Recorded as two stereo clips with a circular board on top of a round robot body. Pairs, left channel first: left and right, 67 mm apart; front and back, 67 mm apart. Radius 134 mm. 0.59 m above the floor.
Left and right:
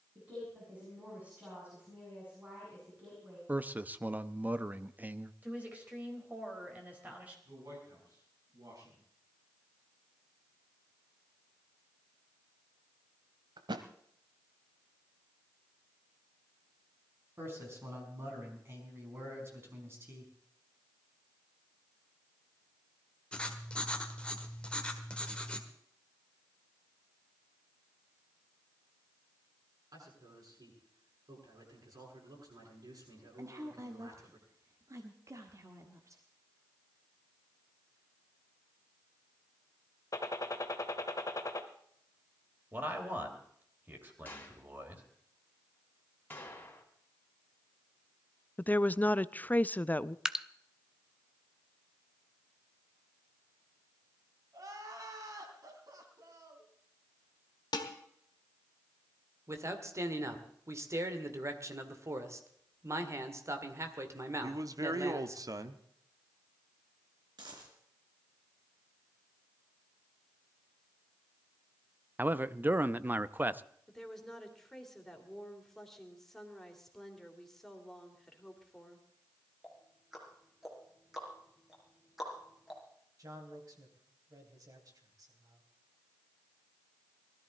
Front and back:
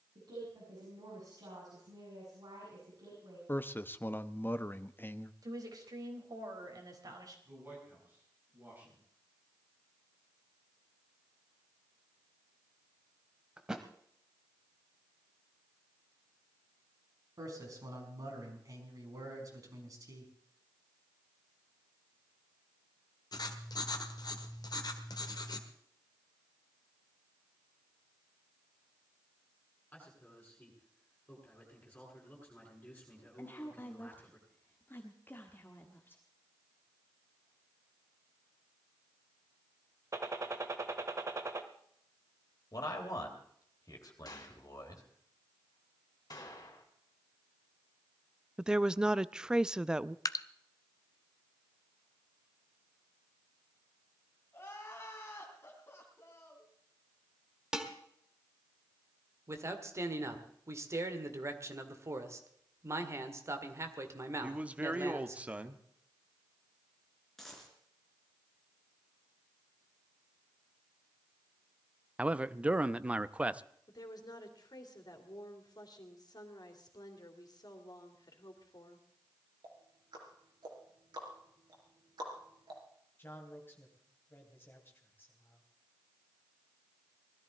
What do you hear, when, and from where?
0.1 s a woman speaking: 160° right, 7.5 m
3.5 s a man speaking: 40° right, 0.8 m
5.4 s a woman speaking: 160° right, 4.5 m
7.5 s a man speaking: 120° right, 7.5 m
13.6 s a thud: 100° right, 0.6 m
17.4 s a man speaking: 145° right, 5.5 m
23.3 s writing: 15° left, 1.6 m
29.9 s a man speaking: 70° right, 9 m
33.4 s a woman speaking: 60° right, 1.6 m
40.1 s a gunshot: 130° left, 1.1 m
42.7 s a man speaking: 30° right, 3 m
44.2 s a gunshot: 25° left, 3 m
48.6 s a woman speaking: 115° left, 0.6 m
50.2 s dripping: 15° right, 0.8 m
54.5 s crying: 55° right, 2.5 m
57.7 s dishes clattering: 100° left, 2.0 m
59.5 s a man speaking: 135° right, 1.9 m
64.4 s a man speaking: 110° right, 1.1 m
67.4 s a dropped coin: 85° right, 4 m
72.2 s a man speaking: 125° right, 0.7 m
73.9 s a woman speaking: 5° left, 3 m
79.6 s ticking: straight behind, 3.5 m
83.2 s a man speaking: 60° right, 3.5 m